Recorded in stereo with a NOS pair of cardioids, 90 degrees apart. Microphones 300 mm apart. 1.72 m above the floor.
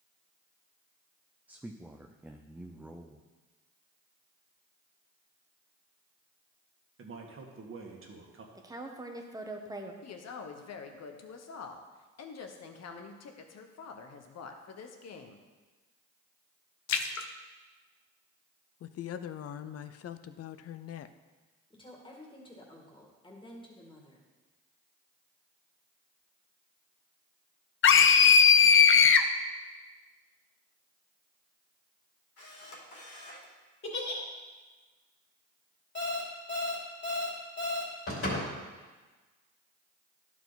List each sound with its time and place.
1.5 s a man speaking: 5° right, 0.5 m
7.0 s a man speaking: 45° right, 1.7 m
8.6 s a woman speaking: 15° right, 1.1 m
10.0 s a woman speaking: 60° left, 1.1 m
16.9 s a splash: 70° left, 0.7 m
18.8 s a woman speaking: 50° left, 0.6 m
21.7 s a woman speaking: 15° left, 2 m
27.8 s a scream: 45° left, 0.6 m
32.4 s a camera shutter: 50° left, 3 m
33.8 s a giggle: 40° left, 2.5 m
36.0 s an alarm clock: 40° left, 2.5 m
38.1 s a door slam: 45° left, 3 m